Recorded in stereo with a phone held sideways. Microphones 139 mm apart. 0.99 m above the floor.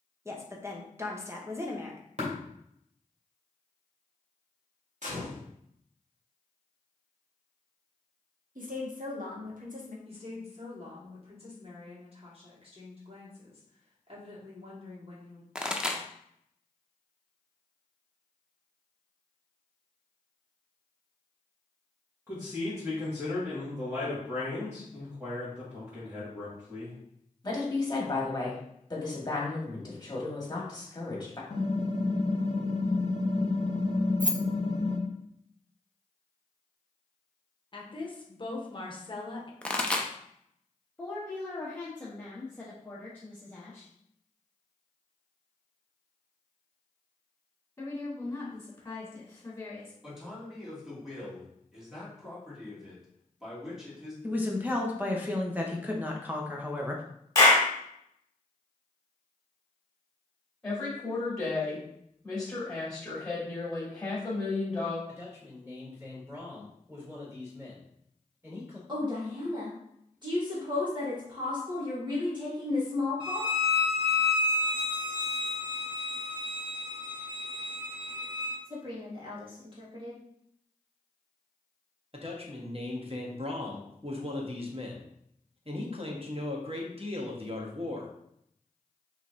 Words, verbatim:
Yes, but then Darmstadt was in America. He stayed so long that Princess Ma- He stayed so long that Princess Mary and Natasha exchanged glances, evidently wondering when he would... Could seeds be considered in the light of brains? Inquired the Pumpkinhead abruptly. Let it be said, by the way, that this abandonment of children was not discouraged by... At this, both Marcella and... Four-wheeler or hansom, ma'am, said a porter to Missus Ashe. The reader will not be surprised if, for various... Autonomy of the will is that property of it by which it is... He was impelled by a feeling that he could not conquer, however. Every quarter day, Mister Astor had nearly half a million dollars. A Dutchman named Van Braam was one of these men, and he... Cl- oh, Diana, do you suppose that it's possible you're really taking the smallpox? Sabrina, the eldest, interpreted. A Dutchman named Van Braam was one of these men, and he claimed to know a great deal of the art of war.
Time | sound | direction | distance
0.2 | a woman speaking | 20° right (ahead or behind) | 0.9 m
2.2 | tapping | 55° right (ahead or behind) | 2 m
5.0 | a gunshot | 60° right (ahead or behind) | 1.8 m
8.6 | a woman speaking | 75° right (ahead or behind) | 1.3 m
10.1 | a woman speaking | 45° right (ahead or behind) | 2 m
15.6 | a pop | 5° right (ahead or behind) | 0.5 m
22.3 | a man speaking | 20° right (ahead or behind) | 1.8 m
27.4 | a woman speaking | 30° left (ahead or behind) | 1.7 m
31.5 | typing on a keyboard | 45° left (ahead or behind) | 0.9 m
34.2 | keys jangling | 65° right (ahead or behind) | 0.5 m
37.7 | a woman speaking | 35° left (ahead or behind) | 1.0 m
39.6 | a pop | 10° left (ahead or behind) | 0.5 m
41.0 | a woman speaking | 15° left (ahead or behind) | 0.9 m
47.8 | a woman speaking | 15° left (ahead or behind) | 2 m
50.0 | a man speaking | 5° right (ahead or behind) | 2 m
54.2 | a woman speaking | 15° right (ahead or behind) | 0.8 m
57.4 | a clap | 25° left (ahead or behind) | 1.8 m
60.6 | a woman speaking | 5° left (ahead or behind) | 2.5 m
65.1 | a man speaking | 15° right (ahead or behind) | 2.5 m
68.9 | a woman speaking | 35° right (ahead or behind) | 1.2 m
73.2 | a violin | 45° right (ahead or behind) | 3 m
78.7 | a woman speaking | 35° right (ahead or behind) | 1.9 m
82.1 | a man speaking | 45° right (ahead or behind) | 1.0 m